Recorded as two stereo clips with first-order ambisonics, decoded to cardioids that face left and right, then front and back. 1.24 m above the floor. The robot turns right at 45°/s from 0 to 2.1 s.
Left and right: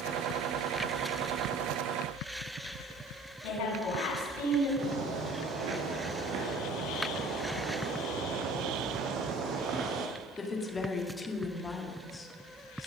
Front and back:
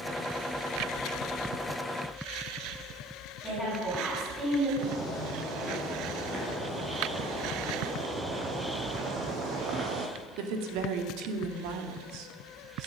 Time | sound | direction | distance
3.4 | a woman speaking | 90° left | 8.5 m
4.8 | footsteps | 95° right | 5.5 m
10.4 | a woman speaking | 165° left | 2 m